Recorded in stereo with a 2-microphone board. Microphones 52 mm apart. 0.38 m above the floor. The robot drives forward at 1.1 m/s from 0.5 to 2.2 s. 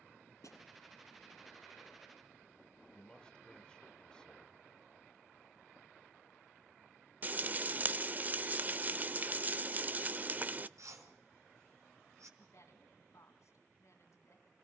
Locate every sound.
0.4 s a snare drum: 85° left, 3.5 m
2.9 s a man speaking: 15° left (ahead or behind), 0.8 m
7.2 s frying: 35° right (ahead or behind), 0.6 m
10.8 s a whoosh: 70° right (ahead or behind), 3.5 m
12.4 s a woman speaking: 65° left (ahead or behind), 3 m